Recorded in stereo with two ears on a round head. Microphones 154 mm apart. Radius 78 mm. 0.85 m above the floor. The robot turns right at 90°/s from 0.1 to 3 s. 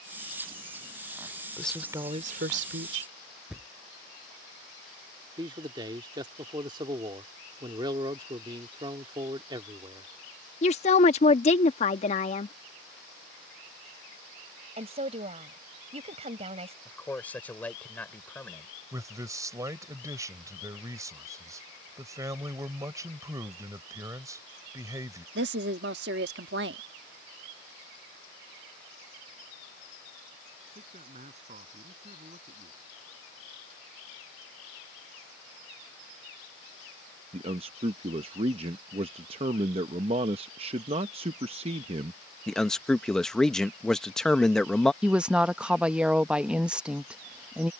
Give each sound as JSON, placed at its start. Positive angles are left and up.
{"t": 1.6, "sound": "a woman speaking", "azimuth_deg": 165}
{"t": 3.5, "sound": "a thud", "side_deg": -5}
{"t": 5.4, "sound": "a man speaking", "side_deg": -25}
{"t": 10.6, "sound": "a woman speaking", "side_deg": 40}
{"t": 14.8, "sound": "a woman speaking", "side_deg": -40}
{"t": 16.9, "sound": "a man speaking", "side_deg": 10}
{"t": 18.9, "sound": "a man speaking", "side_deg": -20}
{"t": 25.4, "sound": "a woman speaking", "side_deg": -70}
{"t": 30.8, "sound": "a man speaking", "side_deg": -40}
{"t": 37.3, "sound": "a man speaking", "side_deg": -35}
{"t": 42.5, "sound": "a man speaking", "side_deg": 5}
{"t": 45.0, "sound": "a woman speaking", "side_deg": -5}